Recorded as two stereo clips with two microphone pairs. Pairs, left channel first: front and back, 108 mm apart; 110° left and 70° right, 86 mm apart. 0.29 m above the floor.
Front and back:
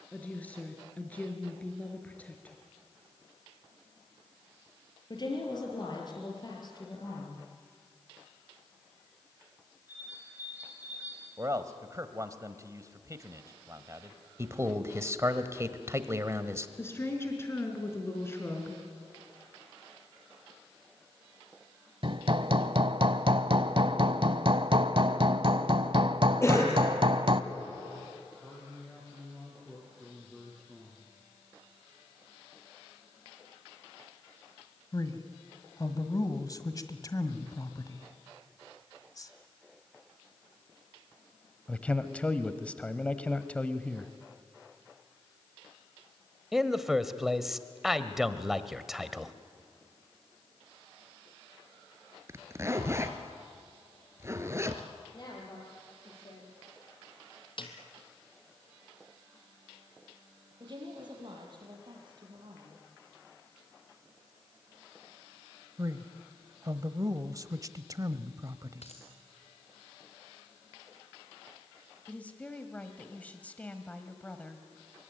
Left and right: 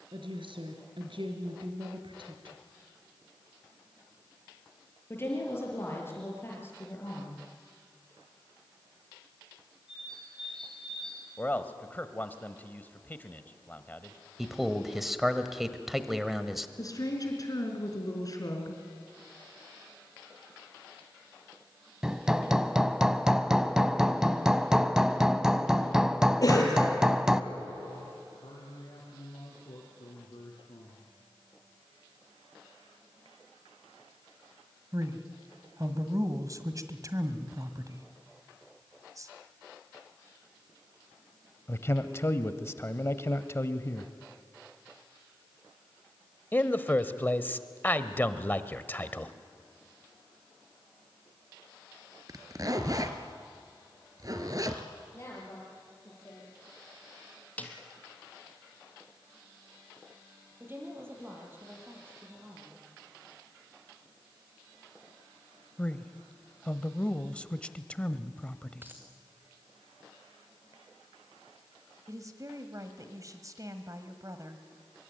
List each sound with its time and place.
0.1 s a woman speaking: 75° right, 4 m
5.1 s a woman speaking: 50° left, 6 m
9.9 s a bird: 110° left, 4.5 m
11.4 s a man speaking: 160° left, 1.4 m
14.4 s a man speaking: 155° right, 1.4 m
16.8 s a woman speaking: 70° left, 4.5 m
22.0 s hammering: 150° right, 0.8 m
26.4 s a cough: 65° left, 7 m
28.4 s a man speaking: 85° left, 6.5 m
34.9 s a man speaking: 40° right, 1.6 m
41.7 s a man speaking: 75° left, 1.1 m
46.5 s a man speaking: 105° left, 1.1 m
52.3 s a zipper: 115° right, 1.8 m
55.1 s a woman speaking: 50° left, 8.5 m
57.6 s a snare drum: 40° left, 2.0 m
60.6 s a woman speaking: 135° right, 6.5 m
65.8 s a man speaking: 175° left, 1.0 m
68.8 s a dropped coin: 5° right, 2 m
72.1 s a woman speaking: 70° right, 1.6 m